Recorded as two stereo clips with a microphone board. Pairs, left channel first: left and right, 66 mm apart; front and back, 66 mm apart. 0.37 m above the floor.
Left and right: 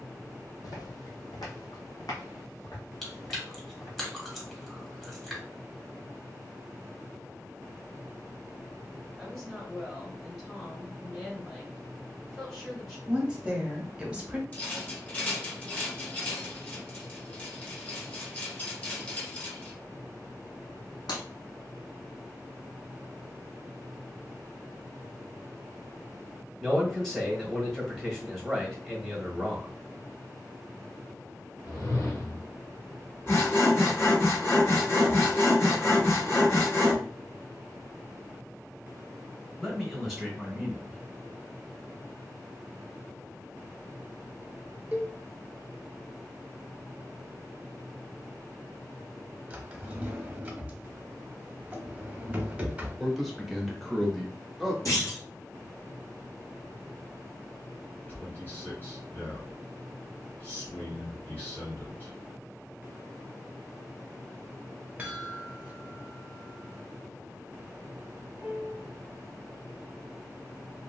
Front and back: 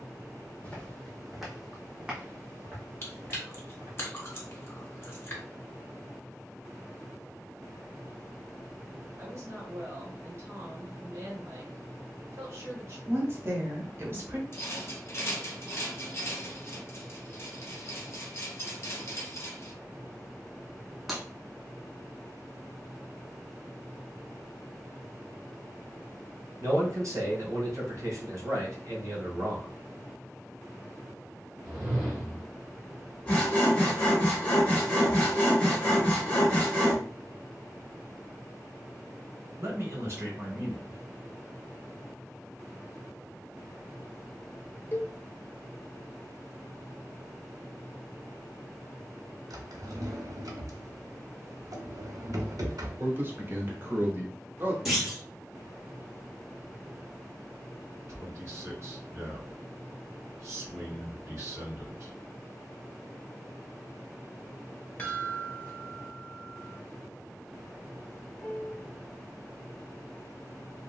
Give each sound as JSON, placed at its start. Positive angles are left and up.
{"t": 0.6, "sound": "footsteps", "azimuth_deg": 65, "distance_m": 0.8}
{"t": 3.0, "sound": "chewing", "azimuth_deg": 5, "distance_m": 1.1}
{"t": 9.2, "sound": "a woman speaking", "azimuth_deg": 175, "distance_m": 1.7}
{"t": 13.1, "sound": "a woman speaking", "azimuth_deg": -160, "distance_m": 1.1}
{"t": 14.5, "sound": "a rattle", "azimuth_deg": 25, "distance_m": 0.9}
{"t": 21.1, "sound": "breaking glass", "azimuth_deg": 90, "distance_m": 1.2}
{"t": 26.6, "sound": "a man speaking", "azimuth_deg": 175, "distance_m": 1.4}
{"t": 31.6, "sound": "a whoosh", "azimuth_deg": 80, "distance_m": 1.6}
{"t": 33.3, "sound": "sawing", "azimuth_deg": 55, "distance_m": 1.1}
{"t": 39.6, "sound": "a man speaking", "azimuth_deg": 180, "distance_m": 1.8}
{"t": 44.9, "sound": "a cowbell", "azimuth_deg": -30, "distance_m": 0.5}
{"t": 49.5, "sound": "a drawer", "azimuth_deg": -160, "distance_m": 0.6}
{"t": 53.0, "sound": "a man speaking", "azimuth_deg": 180, "distance_m": 0.9}
{"t": 54.9, "sound": "a clunk", "azimuth_deg": 100, "distance_m": 1.5}
{"t": 58.1, "sound": "a man speaking", "azimuth_deg": 150, "distance_m": 1.7}
{"t": 65.0, "sound": "a chime", "azimuth_deg": -50, "distance_m": 0.9}
{"t": 68.4, "sound": "a piano", "azimuth_deg": 135, "distance_m": 1.6}